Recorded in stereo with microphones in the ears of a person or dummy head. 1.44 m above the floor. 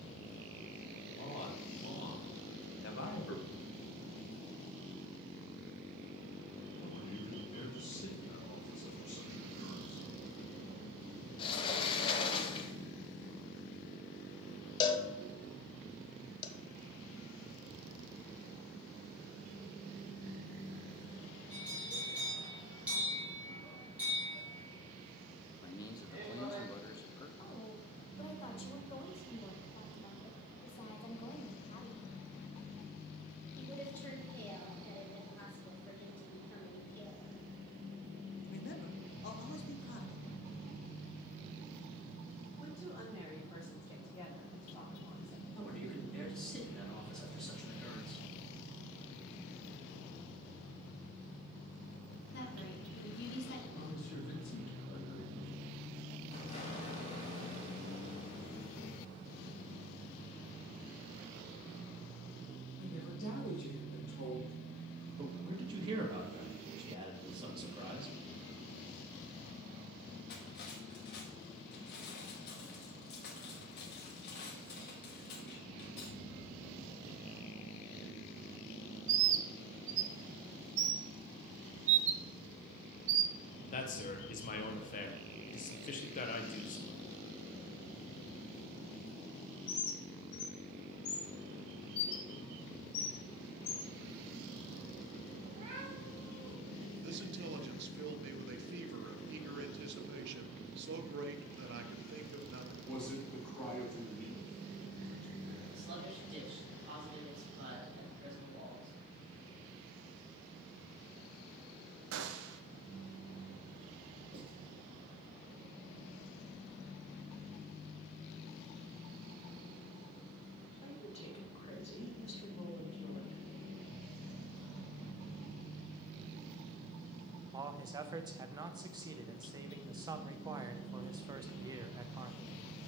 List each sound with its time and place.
1.1 s a man speaking: 40° left (ahead or behind), 1.9 m; by 3.4 s 80° left, 1.2 m
6.8 s a man speaking: 45° left (ahead or behind), 1.4 m
11.4 s a sliding door: 30° left (ahead or behind), 0.8 m
14.8 s a cowbell: 30° left (ahead or behind), 0.8 m
21.5 s a bell: 5° right (ahead or behind), 4 m
25.6 s a man speaking: 20° left (ahead or behind), 0.5 m
27.4 s a woman speaking: 30° left (ahead or behind), 1.3 m
33.6 s a woman speaking: 15° left (ahead or behind), 3.5 m
38.4 s a man speaking: 50° left (ahead or behind), 0.7 m
42.6 s a woman speaking: 35° left (ahead or behind), 3 m
45.5 s a man speaking: centre (ahead or behind), 3.5 m
52.3 s a woman speaking: 65° left (ahead or behind), 1.6 m
53.7 s a man speaking: 60° left (ahead or behind), 2.0 m
56.3 s an explosion: 40° left (ahead or behind), 2 m
62.8 s a woman speaking: 60° left (ahead or behind), 3.5 m
65.2 s a man speaking: 30° right (ahead or behind), 2 m
70.3 s cutlery clinking: 60° left (ahead or behind), 1.4 m
79.1 s a bird: 40° right (ahead or behind), 0.7 m
83.7 s a man speaking: 40° left (ahead or behind), 0.8 m
89.7 s a bird: 55° left (ahead or behind), 1.7 m
95.5 s a cat meowing: 40° right (ahead or behind), 1.8 m
97.0 s a man speaking: 60° right (ahead or behind), 1.0 m
102.8 s a man speaking: 5° left (ahead or behind), 3.5 m
105.7 s a man speaking: 45° right (ahead or behind), 4 m
112.1 s a gunshot: 75° right (ahead or behind), 0.5 m
114.3 s writing: 35° right (ahead or behind), 1.1 m
120.8 s a woman speaking: 30° left (ahead or behind), 1.7 m
127.5 s a man speaking: 20° right (ahead or behind), 0.6 m